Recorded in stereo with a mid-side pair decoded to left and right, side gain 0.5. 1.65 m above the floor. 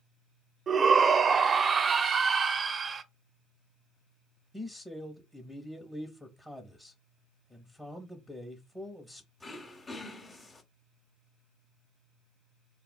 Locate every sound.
0.7 s a shout: 40° right, 0.6 m
4.5 s a man speaking: 5° left, 0.9 m
9.4 s throat clearing: 25° left, 0.9 m